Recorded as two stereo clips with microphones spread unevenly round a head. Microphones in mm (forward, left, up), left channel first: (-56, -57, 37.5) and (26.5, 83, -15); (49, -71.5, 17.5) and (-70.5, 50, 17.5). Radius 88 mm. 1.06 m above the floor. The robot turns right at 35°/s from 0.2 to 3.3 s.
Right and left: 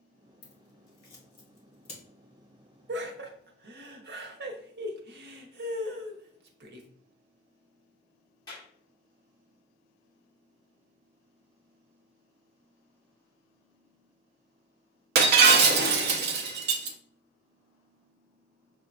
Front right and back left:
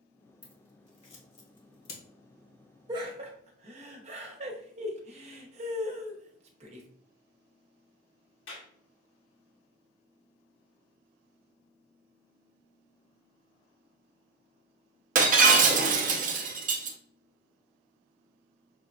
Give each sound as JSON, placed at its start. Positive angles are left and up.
{"t": 0.4, "sound": "scissors", "azimuth_deg": -125, "distance_m": 1.4}
{"t": 2.9, "sound": "laughter", "azimuth_deg": 65, "distance_m": 0.9}
{"t": 8.5, "sound": "a clap", "azimuth_deg": -50, "distance_m": 1.6}
{"t": 15.2, "sound": "breaking glass", "azimuth_deg": 95, "distance_m": 0.6}